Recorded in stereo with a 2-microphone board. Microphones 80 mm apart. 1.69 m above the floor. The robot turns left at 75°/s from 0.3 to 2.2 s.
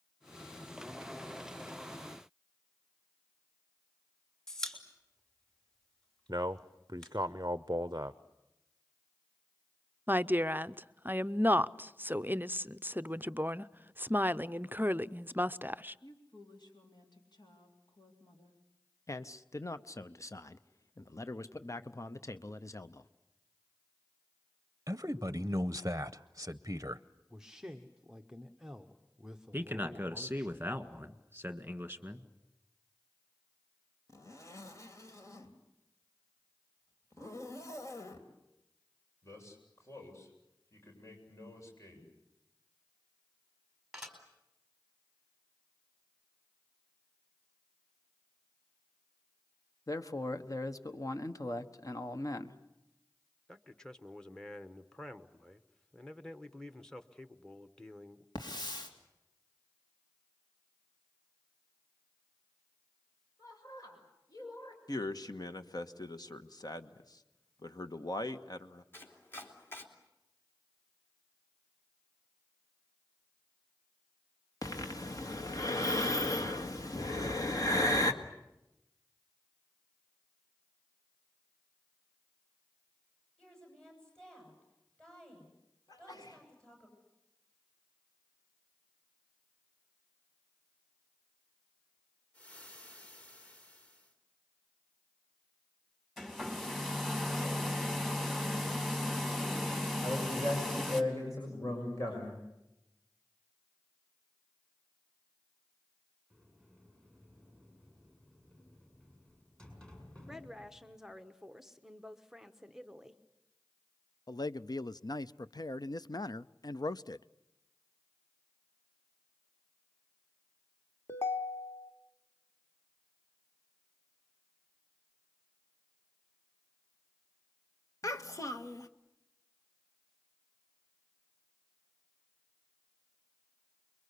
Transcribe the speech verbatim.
No, but he's got me all balled up. My dear aunt, I am not so innocent, said Winterbourne, smiling and curling his mustache. You foolish romantic child, quoth Mother. Hence did not so decide, and the letter was put back upon the table at his elbow. Everybody knows that, said Peter. Was shaped like an L with a He cannot go to sea without one, said the Englishman. Thus close, he could make no escape. Therefore, there is but one intellect in all men. Doctor Trustman was a man in the prime of life, and evidently believed himself capable of dealing... Here she manifested a certain sadness, but her delight at her... Here's a man stabbed, dying. Don't stop to talk about... I will possess the arrogance of a Roman governor. Bread rations are in force in both France and Italy. A leg of veal is nice prepared in this manner and roasted. Action!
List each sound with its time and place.
4.5 s a pop: 10° left (ahead or behind), 3 m
6.3 s a man speaking: 45° right (ahead or behind), 0.6 m
10.1 s a woman speaking: 25° right (ahead or behind), 0.5 m
16.0 s a woman speaking: 65° left (ahead or behind), 4 m
19.1 s a man speaking: 40° left (ahead or behind), 0.8 m
24.9 s a man speaking: 40° right (ahead or behind), 0.7 m
27.3 s a man speaking: 5° right (ahead or behind), 1.0 m
29.5 s a man speaking: 25° right (ahead or behind), 1.8 m
34.1 s a zipper: 40° left (ahead or behind), 3 m
39.2 s a man speaking: 40° left (ahead or behind), 8 m
43.9 s dishes clattering: 5° right (ahead or behind), 4 m
49.9 s a man speaking: 45° left (ahead or behind), 1.4 m
53.5 s a man speaking: 10° left (ahead or behind), 1.3 m
58.4 s a hiss: 65° left (ahead or behind), 3 m
63.4 s a woman speaking: 50° left (ahead or behind), 7 m
64.9 s a man speaking: 55° left (ahead or behind), 1.4 m
68.9 s chopping: 30° left (ahead or behind), 3 m
74.6 s breathing: 45° left (ahead or behind), 1.8 m
78.2 s ticking: 5° right (ahead or behind), 1.3 m
83.4 s a woman speaking: 10° left (ahead or behind), 10 m
85.9 s a sneeze: 55° left (ahead or behind), 6.5 m
92.3 s frying: 20° left (ahead or behind), 3 m
96.2 s a hair dryer: 5° left (ahead or behind), 2.5 m
100.0 s a man speaking: 45° left (ahead or behind), 6 m
106.3 s a sliding door: 10° left (ahead or behind), 6.5 m
110.3 s a woman speaking: 5° right (ahead or behind), 1.2 m
114.3 s a man speaking: 55° left (ahead or behind), 0.6 m
121.1 s a ringtone: 30° left (ahead or behind), 1.6 m
128.0 s a child speaking: 45° left (ahead or behind), 1.4 m